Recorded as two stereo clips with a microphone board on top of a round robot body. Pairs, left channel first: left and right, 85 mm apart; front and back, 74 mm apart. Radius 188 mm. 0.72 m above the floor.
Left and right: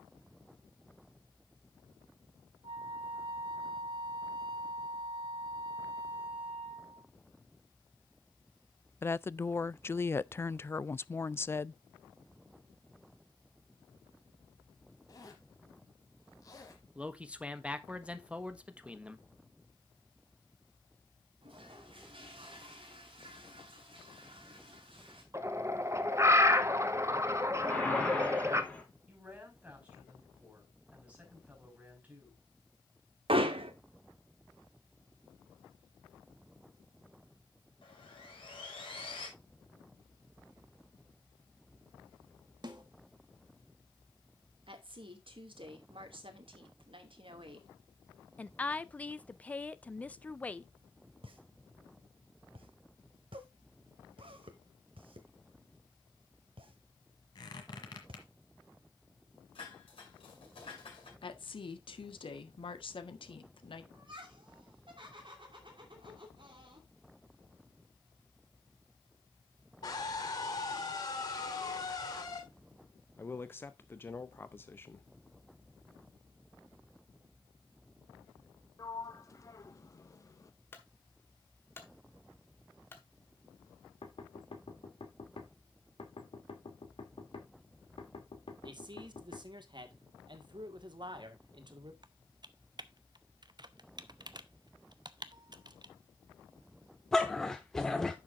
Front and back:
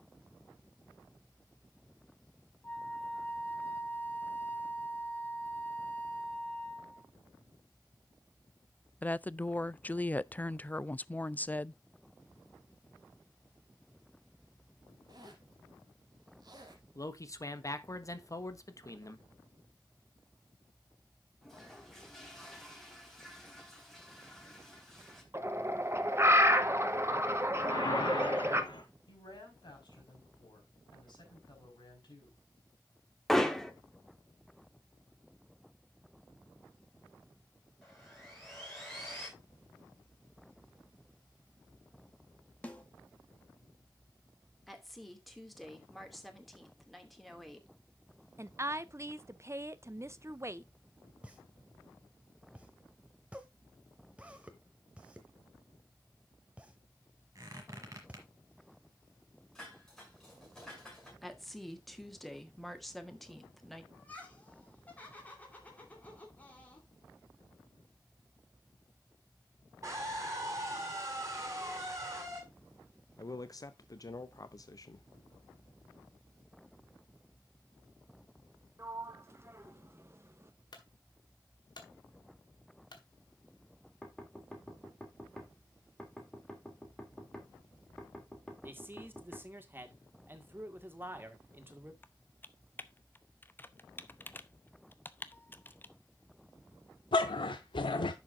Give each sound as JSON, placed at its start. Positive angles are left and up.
{"t": 2.6, "sound": "a flute", "azimuth_deg": -65, "distance_m": 0.6}
{"t": 9.0, "sound": "a woman speaking", "azimuth_deg": 55, "distance_m": 0.6}
{"t": 15.1, "sound": "a zipper", "azimuth_deg": 140, "distance_m": 0.8}
{"t": 16.9, "sound": "a man speaking", "azimuth_deg": -20, "distance_m": 1.4}
{"t": 21.4, "sound": "a toilet flushing", "azimuth_deg": -85, "distance_m": 3.5}
{"t": 25.3, "sound": "a bird", "azimuth_deg": -135, "distance_m": 1.6}
{"t": 27.6, "sound": "a whoosh", "azimuth_deg": 15, "distance_m": 3.5}
{"t": 29.1, "sound": "a woman speaking", "azimuth_deg": -15, "distance_m": 5.5}
{"t": 33.3, "sound": "hammering", "azimuth_deg": -85, "distance_m": 1.3}
{"t": 37.8, "sound": "sawing", "azimuth_deg": 85, "distance_m": 6.5}
{"t": 42.6, "sound": "a snare drum", "azimuth_deg": -70, "distance_m": 2.0}
{"t": 44.7, "sound": "a woman speaking", "azimuth_deg": -90, "distance_m": 2.5}
{"t": 48.4, "sound": "a woman speaking", "azimuth_deg": 155, "distance_m": 0.8}
{"t": 51.2, "sound": "a pop", "azimuth_deg": -105, "distance_m": 0.9}
{"t": 57.4, "sound": "a squeak", "azimuth_deg": 130, "distance_m": 1.3}
{"t": 59.5, "sound": "dishes clattering", "azimuth_deg": 85, "distance_m": 6.5}
{"t": 61.2, "sound": "a woman speaking", "azimuth_deg": 90, "distance_m": 1.6}
{"t": 63.9, "sound": "laughter", "azimuth_deg": -70, "distance_m": 3.5}
{"t": 69.8, "sound": "a scream", "azimuth_deg": 125, "distance_m": 6.0}
{"t": 73.2, "sound": "a man speaking", "azimuth_deg": 30, "distance_m": 0.7}
{"t": 78.8, "sound": "a sliding door", "azimuth_deg": 135, "distance_m": 1.0}
{"t": 80.7, "sound": "a clunk", "azimuth_deg": 25, "distance_m": 1.8}
{"t": 84.0, "sound": "knocking", "azimuth_deg": 85, "distance_m": 3.0}
{"t": 88.6, "sound": "a man speaking", "azimuth_deg": -120, "distance_m": 2.0}
{"t": 92.0, "sound": "typing on a keyboard", "azimuth_deg": -60, "distance_m": 0.9}
{"t": 97.1, "sound": "a dog barking", "azimuth_deg": 5, "distance_m": 0.6}